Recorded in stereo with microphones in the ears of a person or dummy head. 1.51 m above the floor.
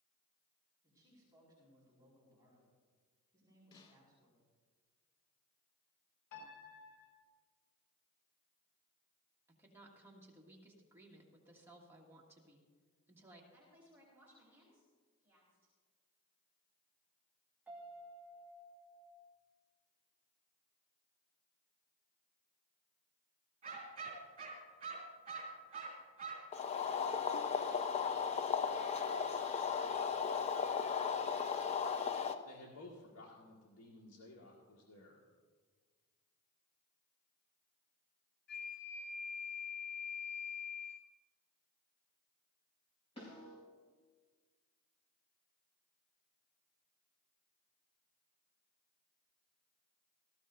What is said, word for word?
The chief spokesman was a local barber. His name was Chatsworth. I could not come to the weakest agreement with the self I want to be, until I... Have a place where I can wash my hands? He asked. They had both forgotten that the demon Zadok was there.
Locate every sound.
0.8 s a man speaking: 10° right (ahead or behind), 5.5 m
3.7 s a snare drum: 30° left (ahead or behind), 3 m
6.3 s a piano: 55° left (ahead or behind), 5 m
9.5 s a woman speaking: 10° right (ahead or behind), 2 m
13.5 s a woman speaking: 5° right (ahead or behind), 4 m
17.7 s a piano: 5° right (ahead or behind), 3 m
23.6 s a dog barking: 40° right (ahead or behind), 4 m
26.5 s boiling: 40° left (ahead or behind), 0.8 m
32.5 s a man speaking: 75° left (ahead or behind), 1.7 m
38.5 s a flute: 55° left (ahead or behind), 5 m
43.2 s a snare drum: 35° left (ahead or behind), 7 m